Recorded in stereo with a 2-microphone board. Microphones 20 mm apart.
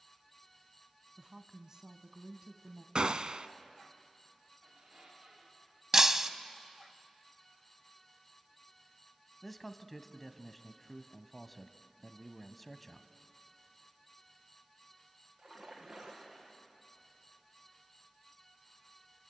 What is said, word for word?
The Hawkins saw the glint of the necklace. This constitutes the definition of truth and falsehood that we were in search of.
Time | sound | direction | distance
1.2 | a woman speaking | 30° right (ahead or behind) | 1.3 m
3.0 | a gunshot | 50° right (ahead or behind) | 0.6 m
4.6 | a squeak | 65° right (ahead or behind) | 9.5 m
5.9 | breaking glass | 20° right (ahead or behind) | 0.7 m
9.4 | a man speaking | 10° left (ahead or behind) | 1.0 m
15.4 | a splash | 50° right (ahead or behind) | 5.5 m